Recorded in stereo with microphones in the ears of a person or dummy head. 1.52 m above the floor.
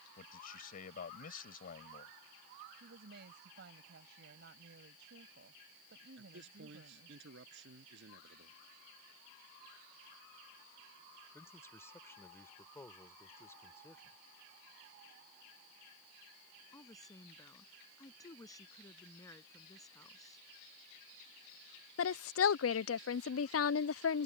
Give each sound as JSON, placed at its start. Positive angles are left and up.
{"t": 0.2, "sound": "a man speaking", "side_deg": 50}
{"t": 2.8, "sound": "a woman speaking", "side_deg": -65}
{"t": 6.2, "sound": "a man speaking", "side_deg": -70}
{"t": 11.3, "sound": "a man speaking", "side_deg": 10}
{"t": 16.7, "sound": "a woman speaking", "side_deg": 15}
{"t": 22.0, "sound": "a woman speaking", "side_deg": 75}